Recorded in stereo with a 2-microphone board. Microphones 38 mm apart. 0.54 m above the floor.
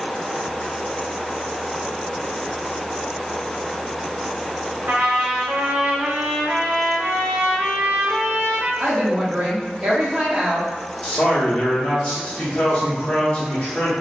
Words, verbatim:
I've been wondering, every time out... Sire, there are not sixty thousand crowns in the treasury.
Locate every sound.
4.9 s a trumpet: 80° right, 0.8 m
8.8 s a woman speaking: 25° right (ahead or behind), 0.7 m
11.0 s a man speaking: 20° left (ahead or behind), 0.8 m